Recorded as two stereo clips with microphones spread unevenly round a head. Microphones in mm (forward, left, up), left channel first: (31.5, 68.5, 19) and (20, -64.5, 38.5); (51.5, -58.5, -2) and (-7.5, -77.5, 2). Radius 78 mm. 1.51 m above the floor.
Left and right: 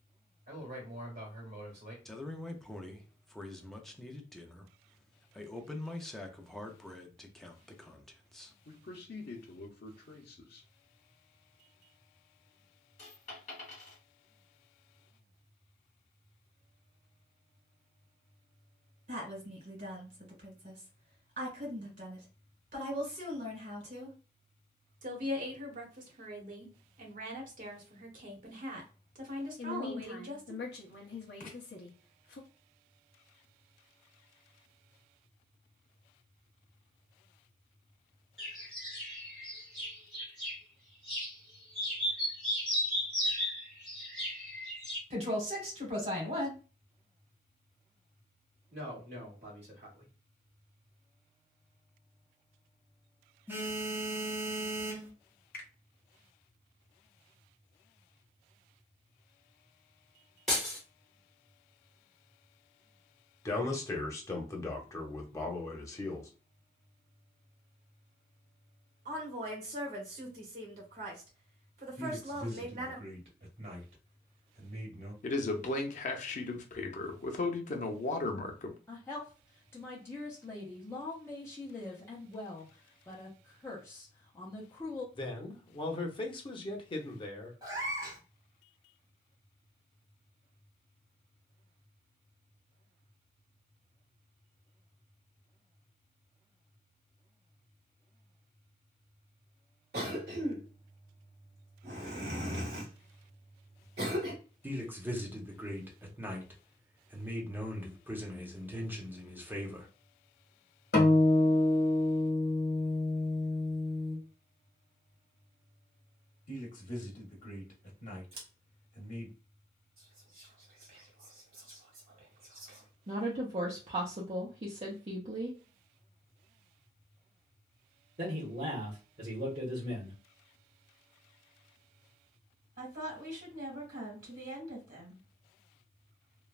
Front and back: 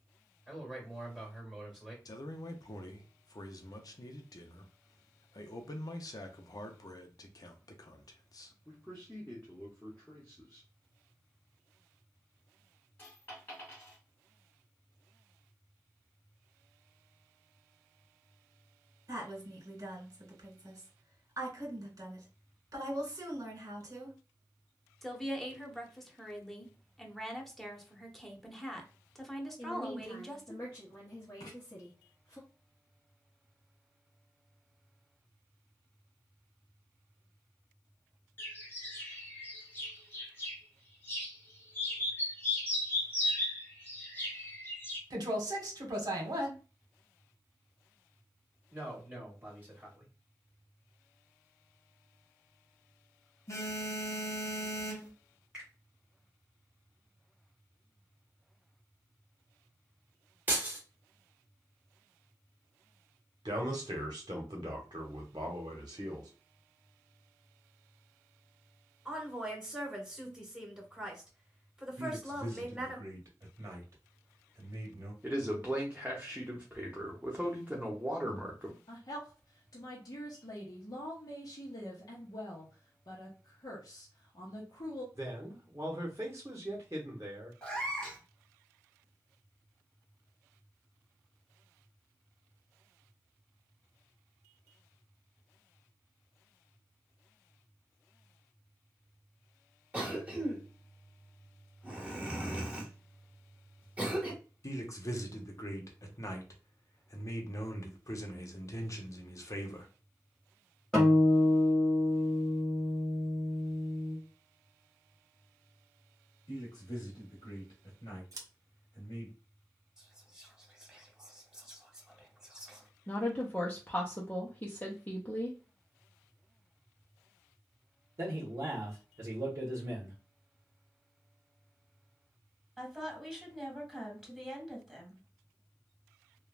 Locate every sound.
0.5 s a man speaking: 85° right, 1.7 m
2.0 s a man speaking: straight ahead, 0.5 m
8.7 s a man speaking: 100° left, 0.7 m
13.0 s a dropped coin: 75° left, 1.7 m
19.1 s a woman speaking: 135° right, 1.8 m
25.0 s a woman speaking: 70° right, 1.1 m
29.6 s a woman speaking: 95° left, 0.6 m
31.4 s writing: 55° left, 1.0 m
38.4 s a bird: 10° right, 1.4 m
45.1 s a woman speaking: 145° right, 1.1 m
48.7 s a man speaking: 100° right, 1.4 m
53.5 s a phone buzzing: 20° right, 1.1 m
55.5 s a finger snap: 115° left, 0.8 m
60.5 s breaking glass: 175° right, 0.9 m
63.5 s a man speaking: 150° left, 0.7 m
69.0 s a woman speaking: 75° right, 1.8 m
72.0 s a man speaking: 125° right, 1.6 m
75.2 s a man speaking: 120° left, 0.6 m
78.9 s a woman speaking: 10° left, 0.8 m
85.2 s a man speaking: 135° left, 0.6 m
87.6 s a cat meowing: 55° right, 1.3 m
99.9 s a cough: 90° right, 1.6 m
104.6 s a man speaking: 20° right, 0.8 m
110.9 s a guitar: 100° left, 1.2 m
116.5 s a man speaking: 55° left, 1.0 m
118.3 s scissors: 145° right, 0.9 m
120.0 s whispering: 80° right, 1.8 m
123.1 s a woman speaking: 50° right, 0.6 m
128.2 s a man speaking: 130° right, 1.1 m
132.8 s a woman speaking: 80° right, 1.8 m